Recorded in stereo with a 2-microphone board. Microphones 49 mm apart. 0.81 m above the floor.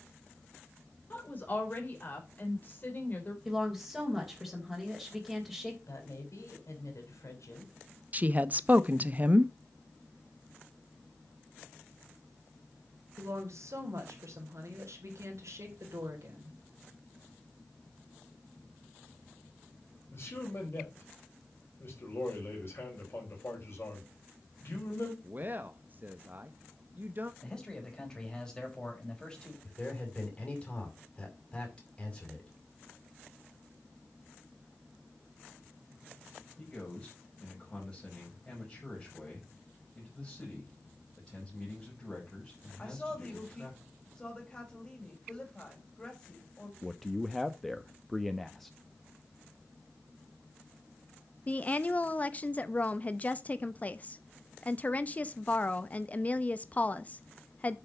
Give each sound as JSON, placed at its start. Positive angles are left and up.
{"t": 1.1, "sound": "a woman speaking", "side_deg": 40, "distance_m": 4.0}
{"t": 3.5, "sound": "a woman speaking", "side_deg": 0, "distance_m": 3.5}
{"t": 5.9, "sound": "a woman speaking", "side_deg": 75, "distance_m": 4.5}
{"t": 8.1, "sound": "a woman speaking", "side_deg": -35, "distance_m": 0.7}
{"t": 13.2, "sound": "a woman speaking", "side_deg": -75, "distance_m": 3.5}
{"t": 20.1, "sound": "a man speaking", "side_deg": 50, "distance_m": 5.0}
{"t": 25.2, "sound": "a man speaking", "side_deg": -40, "distance_m": 0.9}
{"t": 27.4, "sound": "a man speaking", "side_deg": 15, "distance_m": 4.5}
{"t": 29.6, "sound": "a man speaking", "side_deg": 25, "distance_m": 5.5}
{"t": 36.6, "sound": "a man speaking", "side_deg": 25, "distance_m": 5.0}
{"t": 42.8, "sound": "a woman speaking", "side_deg": 15, "distance_m": 4.5}
{"t": 46.8, "sound": "a man speaking", "side_deg": 0, "distance_m": 0.7}
{"t": 51.5, "sound": "a woman speaking", "side_deg": 30, "distance_m": 0.7}